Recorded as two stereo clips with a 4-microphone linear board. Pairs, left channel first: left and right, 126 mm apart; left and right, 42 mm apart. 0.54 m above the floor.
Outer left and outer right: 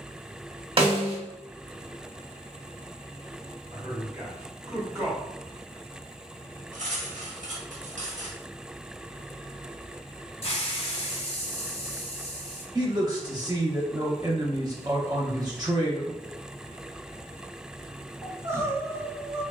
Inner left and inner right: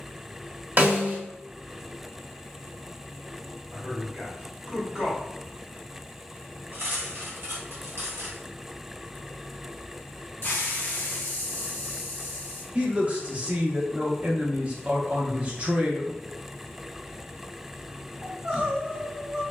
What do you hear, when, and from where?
0.8 s a snare drum: 45° right (ahead or behind), 1.1 m
3.7 s a man speaking: 20° right (ahead or behind), 1.0 m
6.7 s cutlery clinking: 80° right, 0.9 m
10.4 s a hiss: 50° left (ahead or behind), 0.7 m
12.8 s a man speaking: 30° right (ahead or behind), 0.7 m
18.2 s crying: 20° right (ahead or behind), 0.7 m